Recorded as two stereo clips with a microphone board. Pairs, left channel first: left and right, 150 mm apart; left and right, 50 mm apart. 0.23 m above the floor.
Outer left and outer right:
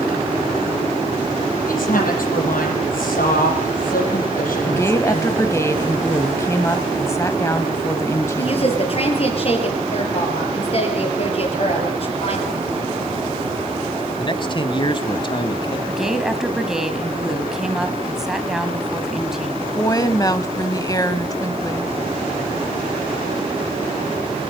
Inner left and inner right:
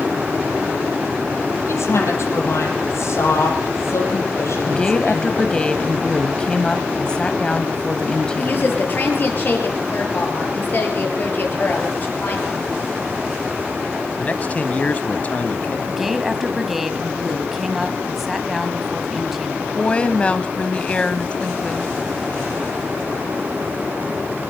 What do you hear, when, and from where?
1.7 s a woman speaking: 70° left (ahead or behind), 6.5 m
4.7 s a woman speaking: 20° left (ahead or behind), 1.1 m
8.4 s a woman speaking: 40° left (ahead or behind), 5.5 m
14.2 s a man speaking: 35° left (ahead or behind), 1.1 m
15.9 s a woman speaking: 5° right (ahead or behind), 1.9 m
19.8 s a woman speaking: 25° left (ahead or behind), 1.1 m